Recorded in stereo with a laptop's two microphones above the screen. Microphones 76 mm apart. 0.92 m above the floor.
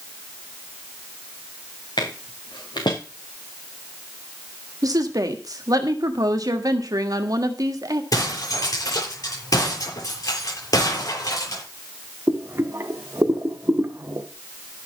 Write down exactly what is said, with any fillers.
Missus Bates, let me propose your venturing on one of these eggs.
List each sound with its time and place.
2.0 s footsteps: 75° left (ahead or behind), 4.5 m
4.8 s a woman speaking: 55° right (ahead or behind), 1.6 m
8.1 s breaking glass: 50° left (ahead or behind), 8.5 m
12.3 s boiling: 35° right (ahead or behind), 1.3 m